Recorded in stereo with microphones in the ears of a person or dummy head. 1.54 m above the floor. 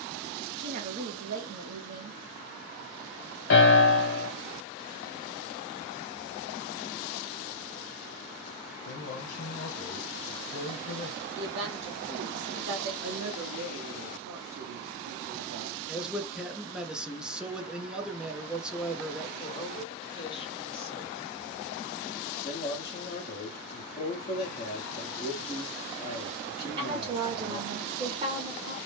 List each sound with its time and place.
0.6 s a woman speaking: 40° right (ahead or behind), 0.6 m
3.5 s a piano: 75° left (ahead or behind), 1.1 m
8.8 s a man speaking: 80° left, 1.2 m
11.3 s a woman speaking: 60° right (ahead or behind), 1.0 m
13.0 s a woman speaking: 80° right, 0.7 m
15.9 s a man speaking: centre (ahead or behind), 0.5 m
19.4 s a woman speaking: 35° left (ahead or behind), 1.3 m
22.4 s a man speaking: 35° left (ahead or behind), 1.0 m
26.6 s a woman speaking: 25° right (ahead or behind), 1.0 m